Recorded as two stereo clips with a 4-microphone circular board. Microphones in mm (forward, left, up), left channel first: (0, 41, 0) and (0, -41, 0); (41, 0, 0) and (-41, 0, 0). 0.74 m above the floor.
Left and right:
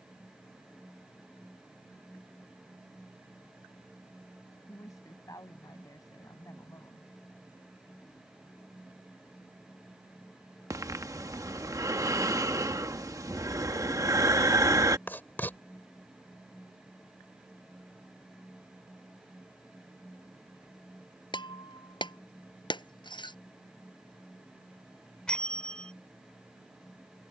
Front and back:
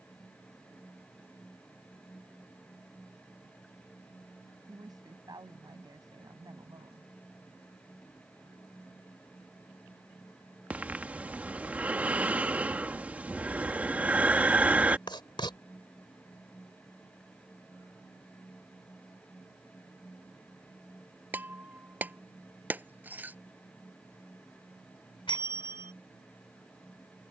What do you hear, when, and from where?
4.7 s a woman speaking: 140° left
10.7 s breathing: 115° right
15.1 s writing: 25° left
21.3 s breaking glass: 110° left
25.3 s a bell: 10° left